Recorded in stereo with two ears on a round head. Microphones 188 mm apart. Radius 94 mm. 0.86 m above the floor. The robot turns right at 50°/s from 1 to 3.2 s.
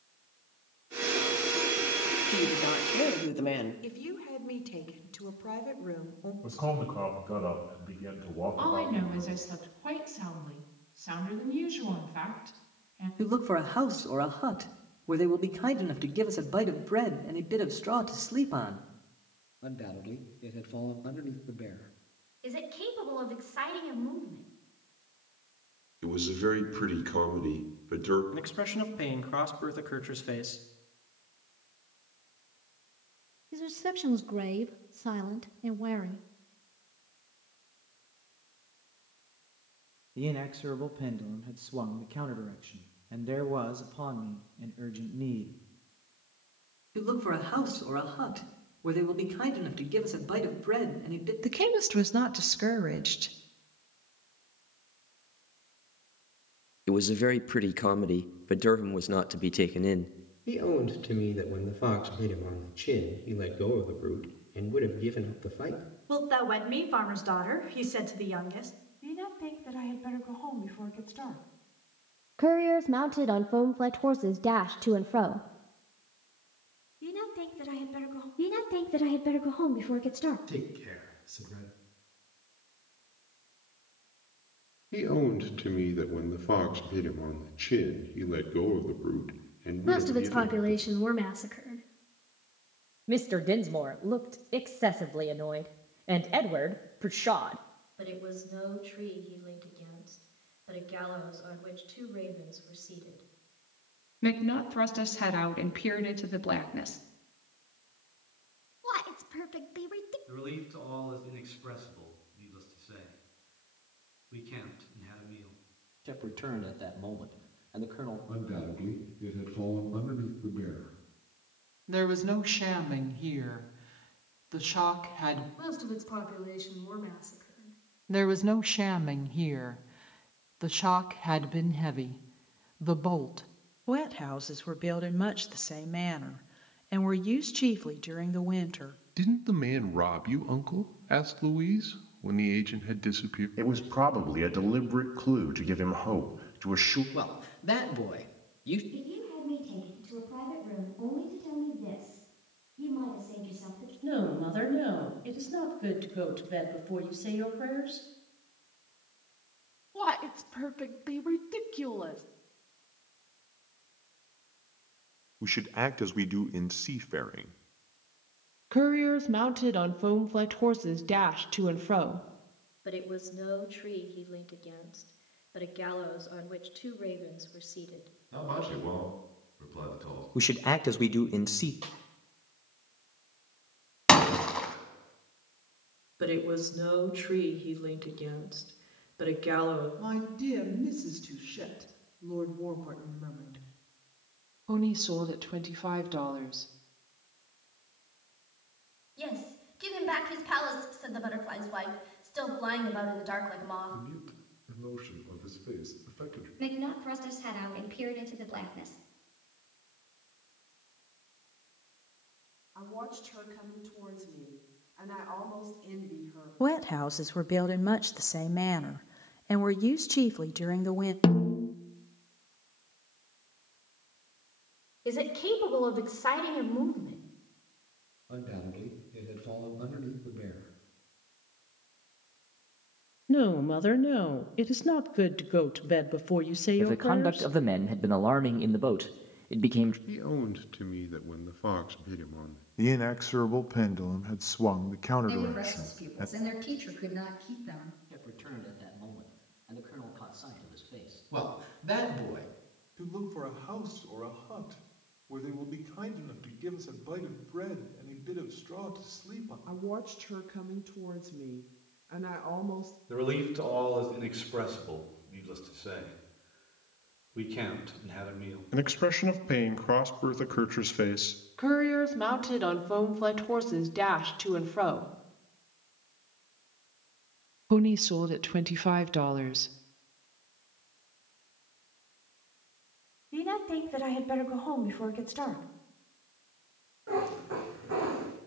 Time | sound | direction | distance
2.3 | a woman speaking | 100° left | 1.6 m
3.8 | a woman speaking | 70° left (ahead or behind) | 2.5 m
6.4 | a man speaking | 10° right (ahead or behind) | 4.5 m
8.6 | a woman speaking | 40° right (ahead or behind) | 6 m
13.2 | a man speaking | 15° right (ahead or behind) | 1.4 m
19.6 | a man speaking | 45° left (ahead or behind) | 2 m
22.4 | a woman speaking | 65° right (ahead or behind) | 4 m
26.0 | a man speaking | 55° right (ahead or behind) | 2 m
28.3 | a man speaking | 65° left (ahead or behind) | 1.6 m
33.5 | a woman speaking | 35° right (ahead or behind) | 0.7 m
40.2 | a man speaking | 25° right (ahead or behind) | 1.0 m
47.0 | a man speaking | 75° right (ahead or behind) | 2.5 m
51.4 | a woman speaking | 50° right (ahead or behind) | 1.1 m
56.9 | a man speaking | 40° left (ahead or behind) | 0.5 m
60.5 | a man speaking | 45° left (ahead or behind) | 2.5 m
66.1 | a woman speaking | 75° right (ahead or behind) | 2.5 m
69.0 | a woman speaking | 10° left (ahead or behind) | 3 m
72.4 | a woman speaking | 15° right (ahead or behind) | 0.5 m
77.0 | a woman speaking | 65° left (ahead or behind) | 2.5 m
78.4 | a woman speaking | 45° left (ahead or behind) | 1.1 m
80.5 | a man speaking | 65° right (ahead or behind) | 6 m
84.9 | a man speaking | 45° left (ahead or behind) | 2.5 m
89.8 | a woman speaking | centre (ahead or behind) | 1.3 m
93.1 | a woman speaking | 15° right (ahead or behind) | 0.6 m
98.0 | a woman speaking | 70° right (ahead or behind) | 4.5 m
104.2 | a woman speaking | 55° left (ahead or behind) | 1.7 m
108.8 | a woman speaking | 60° left (ahead or behind) | 1.2 m
110.3 | a man speaking | 80° right | 6.5 m
116.0 | a man speaking | 20° right (ahead or behind) | 2.5 m
118.3 | a man speaking | 25° right (ahead or behind) | 5.5 m
121.9 | a woman speaking | 65° right (ahead or behind) | 1.9 m
125.6 | a woman speaking | 20° left (ahead or behind) | 4 m
128.1 | a woman speaking | 5° right (ahead or behind) | 0.7 m
133.9 | a woman speaking | 5° left (ahead or behind) | 0.8 m
139.2 | a man speaking | 50° right (ahead or behind) | 0.8 m
143.6 | a man speaking | 15° right (ahead or behind) | 1.4 m
147.1 | a man speaking | 65° left (ahead or behind) | 2.0 m
148.9 | a woman speaking | 85° right | 6 m
154.0 | a woman speaking | 40° right (ahead or behind) | 4.5 m
159.9 | a woman speaking | 5° left (ahead or behind) | 1.6 m
165.4 | a man speaking | 15° right (ahead or behind) | 0.5 m
168.7 | a woman speaking | 35° right (ahead or behind) | 0.8 m
172.8 | a woman speaking | 55° left (ahead or behind) | 2 m
178.3 | a man speaking | 55° right (ahead or behind) | 8 m
180.3 | a man speaking | 15° left (ahead or behind) | 0.7 m
181.8 | a snare drum | 30° right (ahead or behind) | 3.5 m
184.1 | breaking glass | 5° left (ahead or behind) | 1.7 m
186.2 | a woman speaking | 60° right (ahead or behind) | 3 m
190.0 | a woman speaking | 20° right (ahead or behind) | 8 m
194.7 | a woman speaking | 20° right (ahead or behind) | 1.3 m
199.2 | a woman speaking | centre (ahead or behind) | 5 m
203.9 | a man speaking | 75° right (ahead or behind) | 4 m
206.6 | a woman speaking | 45° right (ahead or behind) | 5 m
212.8 | a woman speaking | 20° right (ahead or behind) | 7 m
216.6 | a woman speaking | 15° left (ahead or behind) | 0.6 m
221.2 | a snare drum | 25° left (ahead or behind) | 0.6 m
225.1 | a woman speaking | 20° left (ahead or behind) | 3 m
228.3 | a man speaking | 45° right (ahead or behind) | 4.5 m
233.3 | a woman speaking | 35° left (ahead or behind) | 0.7 m
236.8 | a man speaking | 10° right (ahead or behind) | 0.6 m
240.1 | a man speaking | 70° left (ahead or behind) | 1.0 m
242.8 | a man speaking | 15° left (ahead or behind) | 0.5 m
245.3 | a woman speaking | 50° right (ahead or behind) | 9.5 m
248.1 | a man speaking | 25° right (ahead or behind) | 8.5 m
251.3 | a man speaking | 75° right (ahead or behind) | 5 m
253.0 | a man speaking | 20° right (ahead or behind) | 3 m
259.7 | a woman speaking | 45° right (ahead or behind) | 1.2 m
263.1 | a man speaking | 30° right (ahead or behind) | 3.5 m
268.7 | a man speaking | 45° left (ahead or behind) | 1.0 m
271.6 | a woman speaking | centre (ahead or behind) | 1.9 m
277.7 | a woman speaking | 35° right (ahead or behind) | 0.5 m
283.3 | a woman speaking | 10° left (ahead or behind) | 3 m
287.1 | a cat meowing | 70° right (ahead or behind) | 9 m